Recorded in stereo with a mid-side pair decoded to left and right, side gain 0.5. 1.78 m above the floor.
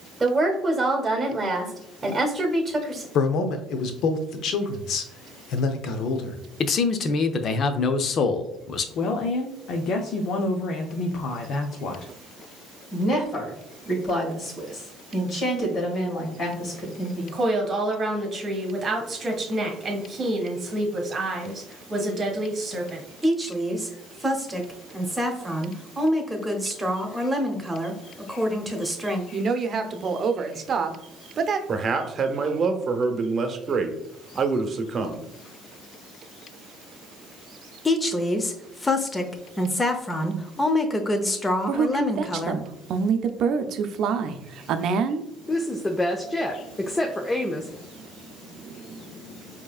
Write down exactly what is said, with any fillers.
The work was all done at last, and Esther betook herself. For a moment, it was both the children's, and then it got older. It seems to me that they have no soul. Was Well, Aunt, I guess you won over Anthony Pye, that's what. Never, replied the Swiss, enchanted that a man like Athos could be coiled all around the tree with outstretched neck and keen and sleepless eyes, was a deadly serpent. Peach leaves, fustic, and saffron all make a good straw or lemon color, according to the strength. You know you have to pull over and stop, but that... Perhaps had my love for her been less great, I would have succumbed. Peach leaves, fustic, and saffron all make a good straw or lemon color. Them? Only the birds who fly. A man? This is the best yet, except for Amos.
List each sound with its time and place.
0.2 s a woman speaking: 15° right, 1.2 m
3.1 s a man speaking: 70° left, 0.7 m
6.6 s a man speaking: 50° left, 0.5 m
8.9 s a woman speaking: 65° left, 0.5 m
12.9 s a woman speaking: 50° left, 1.9 m
17.3 s a woman speaking: 30° right, 1.2 m
23.2 s a woman speaking: 10° right, 1.2 m
29.3 s a woman speaking: 45° right, 0.7 m
31.7 s a man speaking: 40° right, 0.8 m
37.9 s a woman speaking: 25° left, 0.8 m
41.7 s a woman speaking: 65° right, 0.5 m
45.5 s a woman speaking: 20° left, 0.6 m